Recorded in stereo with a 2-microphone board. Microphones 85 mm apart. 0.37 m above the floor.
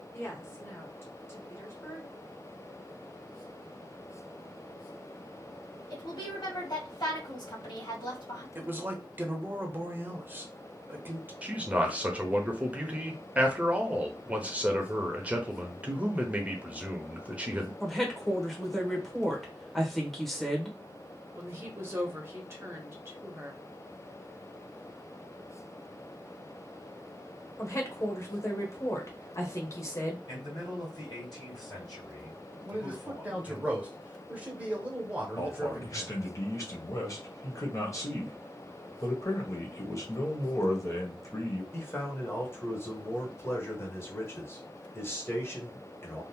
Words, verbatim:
Yes, no, to Petersburg? It will be remembered that Thanakum's company had left behind. It was like an aurora borealis. Can... She's not such a wonderful beauty, after all, once said of her a gentleman to whom it may be presumed that she had... From headquarters with a report, I think you said. When the heat was over, he turned to her. From headquarters with a report, I think you said. In the middle of the eighteenth century, when it is put down to roast, there should be a little water in the How far it extended east and west, he could not see. But apparently it was no more than three. He found in altruism more pleasure than his riches, his station in all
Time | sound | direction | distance
0.1 | a woman speaking | 30° left (ahead or behind) | 1.1 m
5.9 | a woman speaking | 60° left (ahead or behind) | 1.9 m
8.6 | a man speaking | 25° right (ahead or behind) | 1.0 m
11.4 | a man speaking | 15° right (ahead or behind) | 0.8 m
17.8 | a woman speaking | 5° left (ahead or behind) | 1.1 m
21.4 | a woman speaking | 30° right (ahead or behind) | 1.2 m
27.6 | a woman speaking | 35° left (ahead or behind) | 1.0 m
30.3 | a man speaking | 50° left (ahead or behind) | 2.5 m
32.6 | a man speaking | 15° right (ahead or behind) | 1.3 m
35.4 | a man speaking | 40° left (ahead or behind) | 1.3 m
41.7 | a man speaking | 30° left (ahead or behind) | 1.3 m